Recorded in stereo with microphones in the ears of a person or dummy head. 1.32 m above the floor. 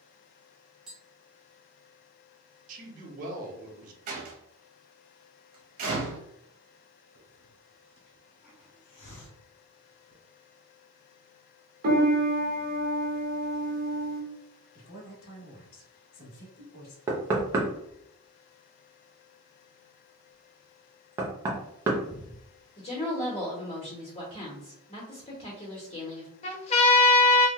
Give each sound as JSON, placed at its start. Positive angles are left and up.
{"t": 0.9, "sound": "tapping", "side_deg": -5, "distance_m": 0.7}
{"t": 2.7, "sound": "a man speaking", "side_deg": -50, "distance_m": 1.1}
{"t": 4.1, "sound": "a door slam", "side_deg": -50, "distance_m": 1.0}
{"t": 7.2, "sound": "a hiss", "side_deg": 85, "distance_m": 1.9}
{"t": 11.8, "sound": "a piano", "side_deg": -55, "distance_m": 1.1}
{"t": 14.7, "sound": "a man speaking", "side_deg": 75, "distance_m": 1.5}
{"t": 17.1, "sound": "knocking", "side_deg": -15, "distance_m": 0.6}
{"t": 22.8, "sound": "a woman speaking", "side_deg": 30, "distance_m": 1.0}
{"t": 26.4, "sound": "a trumpet", "side_deg": 35, "distance_m": 0.6}